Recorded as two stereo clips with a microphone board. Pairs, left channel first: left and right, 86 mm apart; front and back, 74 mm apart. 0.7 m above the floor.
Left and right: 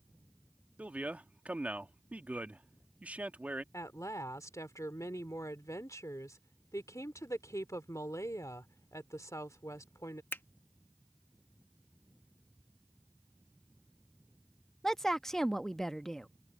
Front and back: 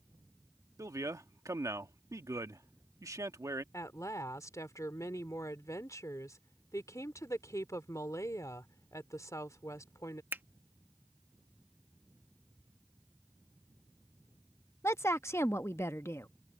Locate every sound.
0.8 s a man speaking: 160° right
3.7 s a woman speaking: 40° left
10.3 s a finger snap: 135° left
14.8 s a woman speaking: 5° left